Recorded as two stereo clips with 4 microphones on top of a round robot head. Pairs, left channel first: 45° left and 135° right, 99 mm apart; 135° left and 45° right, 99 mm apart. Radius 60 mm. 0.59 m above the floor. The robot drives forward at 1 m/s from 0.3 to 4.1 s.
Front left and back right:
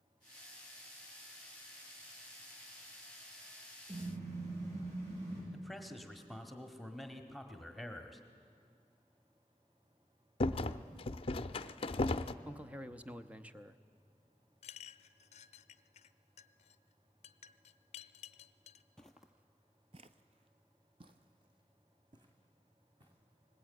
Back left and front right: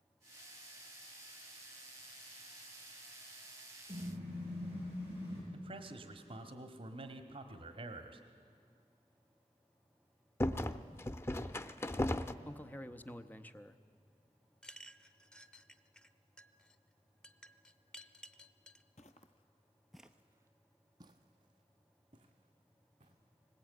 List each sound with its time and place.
3.9 s a car horn: 115° right, 8.5 m
5.5 s a man speaking: 45° right, 1.3 m
10.4 s a rattle: 70° left, 0.6 m
12.4 s a man speaking: 175° left, 0.8 m
14.6 s a clink: 55° left, 0.6 m
19.0 s footsteps: 125° left, 0.9 m; by 23.1 s 85° right, 3 m